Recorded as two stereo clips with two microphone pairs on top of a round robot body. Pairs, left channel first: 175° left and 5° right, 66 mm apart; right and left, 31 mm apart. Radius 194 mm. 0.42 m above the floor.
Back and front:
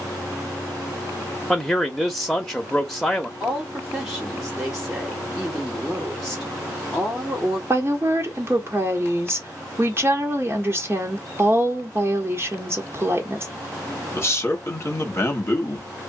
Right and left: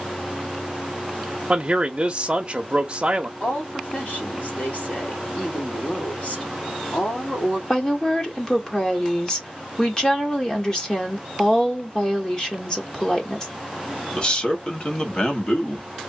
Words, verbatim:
On hearing this, Sancho broke silence. All professions, they say, even the lowest, are or... By the word improprieties, we generally understand all violations of politeness. The serpent and the bamboo.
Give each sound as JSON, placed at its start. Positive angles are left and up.
{"t": 1.5, "sound": "a man speaking", "azimuth_deg": 100, "distance_m": 0.8}
{"t": 3.4, "sound": "a woman speaking", "azimuth_deg": -95, "distance_m": 2.0}
{"t": 7.7, "sound": "a woman speaking", "azimuth_deg": -40, "distance_m": 1.3}
{"t": 14.1, "sound": "a man speaking", "azimuth_deg": -145, "distance_m": 1.4}